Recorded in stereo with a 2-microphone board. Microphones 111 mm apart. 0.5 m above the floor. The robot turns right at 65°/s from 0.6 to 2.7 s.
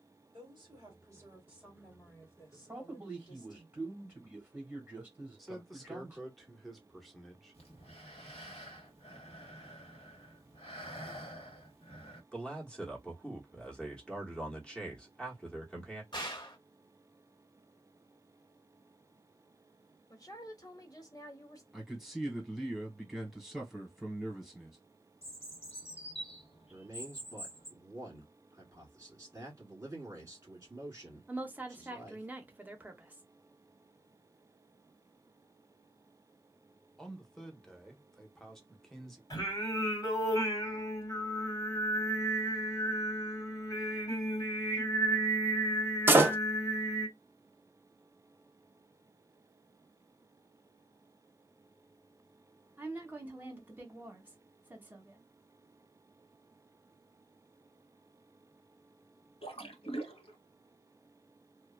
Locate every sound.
0.3 s a woman speaking: 75° right, 1.7 m; by 3.7 s 60° left, 1.7 m
2.7 s a man speaking: 15° right (ahead or behind), 1.3 m
5.4 s a man speaking: centre (ahead or behind), 0.9 m
7.5 s breathing: 80° left, 1.1 m
12.3 s a man speaking: 10° left (ahead or behind), 1.0 m
16.1 s a gunshot: 45° left (ahead or behind), 0.7 m
20.1 s a woman speaking: 35° left (ahead or behind), 1.2 m
21.7 s a man speaking: centre (ahead or behind), 1.6 m
25.2 s a bird: 80° left, 1.0 m
26.7 s a man speaking: 20° right (ahead or behind), 1.3 m
31.3 s a woman speaking: 15° right (ahead or behind), 0.6 m
37.0 s a man speaking: 5° left (ahead or behind), 0.8 m
39.3 s singing: 40° left (ahead or behind), 2.0 m
46.1 s a door slam: 20° right (ahead or behind), 0.5 m
52.8 s a woman speaking: 15° right (ahead or behind), 1.0 m
59.4 s a splash: 70° left (ahead or behind), 0.8 m